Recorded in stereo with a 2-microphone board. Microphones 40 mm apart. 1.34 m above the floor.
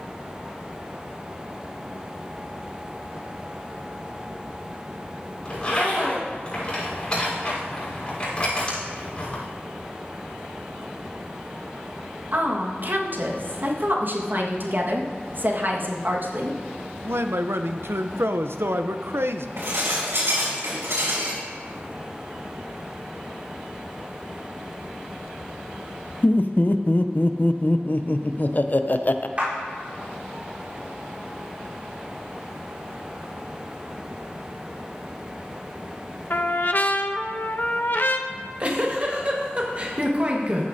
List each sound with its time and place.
5.5 s a zipper: 25° left (ahead or behind), 5 m
12.3 s a woman speaking: 50° right (ahead or behind), 1.5 m
17.1 s a man speaking: 75° right (ahead or behind), 0.7 m
19.6 s dishes clattering: 85° right, 5 m
26.2 s laughter: 45° left (ahead or behind), 0.6 m
29.4 s a clap: 35° right (ahead or behind), 3.5 m
36.3 s a trumpet: 55° left (ahead or behind), 0.6 m
38.3 s a giggle: 35° right (ahead or behind), 1.5 m